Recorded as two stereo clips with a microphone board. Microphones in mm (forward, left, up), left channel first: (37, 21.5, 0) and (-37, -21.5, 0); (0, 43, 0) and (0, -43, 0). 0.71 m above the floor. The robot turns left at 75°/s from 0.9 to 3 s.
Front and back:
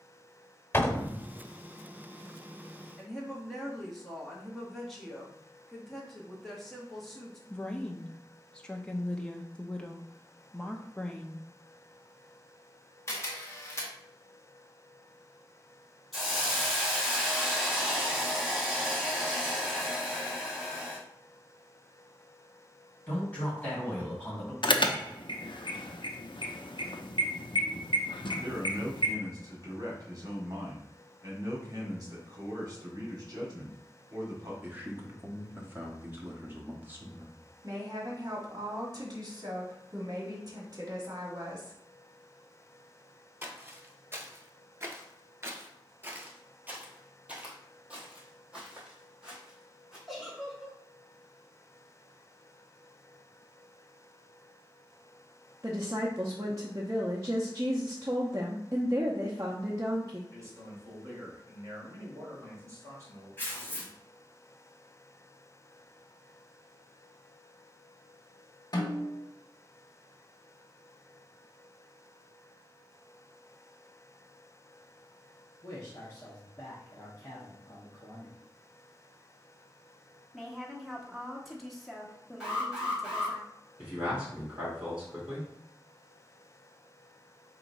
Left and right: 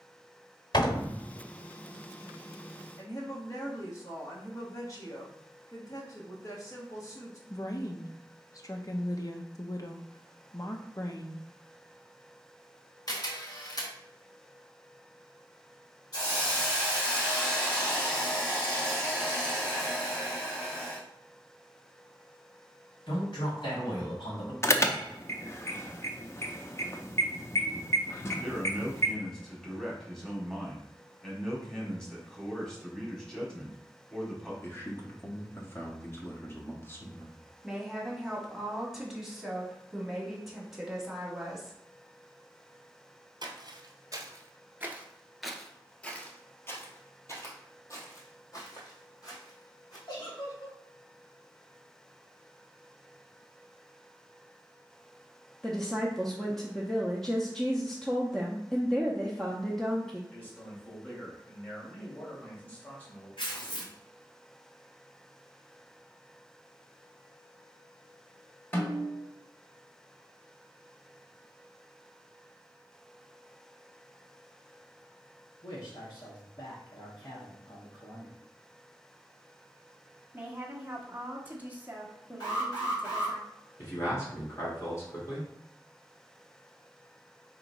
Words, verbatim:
And him of Nerli saw, and him of Vecchio, contented with their simple suits. Vrain, struck in Lydia, the widow. Mark Vrain. Don't drop that oil upon the book. There are no canons to direct his own mind, and no canons that coerce the reader's judgment or the public. If she could only have found these letters a month sooner. May heaven help all to do so who may be tempted as I was. The disciples went to the village as Jesus told them, and there they found a donkey. It is still in full vigor, and there are many water lines and stocks in the whole city. Wished ourselves back at our cabin on the Columba. May heaven help all to do so who may be tempted as I. If you ask me, cried Phyllis quickly.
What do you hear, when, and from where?
0.7 s a door slam: 90° left, 1.0 m; by 1.2 s 70° left, 1.0 m
3.0 s a woman speaking: 115° left, 1.4 m
7.5 s a woman speaking: 105° left, 0.6 m
13.1 s a camera shutter: 75° left, 1.2 m
16.1 s a hiss: 120° left, 2.5 m
23.1 s a man speaking: 105° left, 2.5 m
24.6 s an alarm: 35° left, 0.6 m
28.4 s a man speaking: 175° left, 1.8 m
34.6 s a man speaking: 150° left, 1.1 m
37.6 s a woman speaking: 175° right, 1.4 m
43.4 s footsteps: 85° right, 1.1 m; by 50.0 s 130° left, 2.5 m
50.1 s a giggle: 120° left, 1.3 m
55.6 s a woman speaking: 175° left, 0.6 m
60.3 s a man speaking: 160° left, 2.5 m
63.4 s tearing paper: 95° left, 1.6 m
68.7 s a snare drum: 30° left, 1.4 m
75.6 s a man speaking: 80° left, 1.1 m
80.3 s a woman speaking: 55° right, 0.9 m
82.4 s an alarm: 125° left, 2.5 m
83.8 s a man speaking: 135° left, 2 m